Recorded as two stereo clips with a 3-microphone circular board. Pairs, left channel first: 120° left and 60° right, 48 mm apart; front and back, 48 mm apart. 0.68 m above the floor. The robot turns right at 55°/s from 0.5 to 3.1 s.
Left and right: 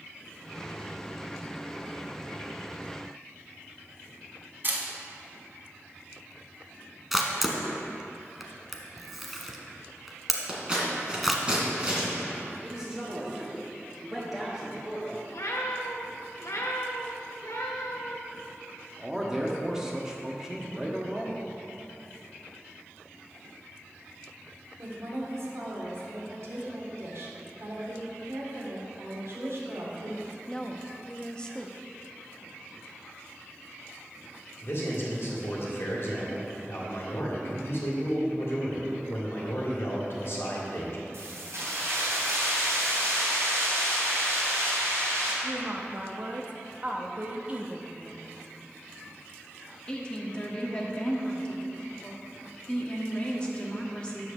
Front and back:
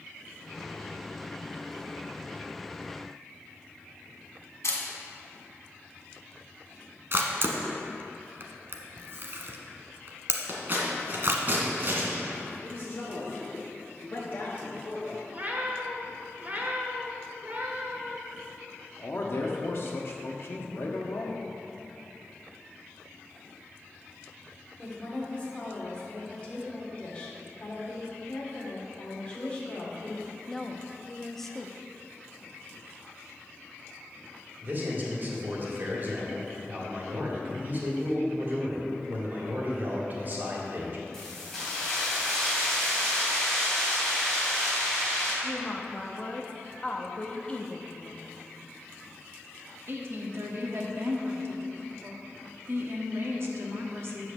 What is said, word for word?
Are therefore such functions right or wrong? If one of his followers were to take on the dish, but I would prepare for him and a Jewish girl who no, he is asleep. This instance affords a fair example of how the minority could easily rule the majority when the minority held to the side of danger. You mark my words, I will be evil. eighteen thirty had bankrupted the enraged democracy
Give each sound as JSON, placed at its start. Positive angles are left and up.
{"t": 4.6, "sound": "a camera shutter", "azimuth_deg": -15, "distance_m": 1.7}
{"t": 7.1, "sound": "a camera shutter", "azimuth_deg": -145, "distance_m": 1.0}
{"t": 10.5, "sound": "scissors", "azimuth_deg": -130, "distance_m": 2.5}
{"t": 12.6, "sound": "a man speaking", "azimuth_deg": 25, "distance_m": 1.3}
{"t": 15.3, "sound": "a cat meowing", "azimuth_deg": 125, "distance_m": 1.1}
{"t": 19.0, "sound": "a man speaking", "azimuth_deg": 15, "distance_m": 1.3}
{"t": 24.8, "sound": "a woman speaking", "azimuth_deg": -65, "distance_m": 2.0}
{"t": 30.5, "sound": "a woman speaking", "azimuth_deg": 75, "distance_m": 0.6}
{"t": 34.6, "sound": "a man speaking", "azimuth_deg": 140, "distance_m": 2.0}
{"t": 41.1, "sound": "keys jangling", "azimuth_deg": -80, "distance_m": 3.0}
{"t": 45.4, "sound": "a woman speaking", "azimuth_deg": -45, "distance_m": 0.8}
{"t": 49.9, "sound": "a woman speaking", "azimuth_deg": -175, "distance_m": 1.1}